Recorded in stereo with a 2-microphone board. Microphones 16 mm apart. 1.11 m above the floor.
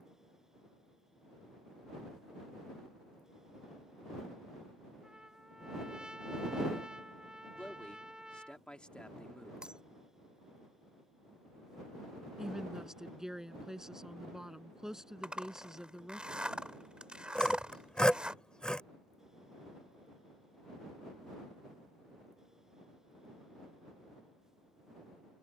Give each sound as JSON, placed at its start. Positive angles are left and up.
{"t": 5.0, "sound": "a trumpet", "side_deg": -50}
{"t": 7.6, "sound": "a man speaking", "side_deg": 85}
{"t": 9.6, "sound": "breaking glass", "side_deg": -55}
{"t": 12.4, "sound": "a woman speaking", "side_deg": -30}
{"t": 15.2, "sound": "a zipper", "side_deg": -75}
{"t": 17.4, "sound": "sawing", "side_deg": 60}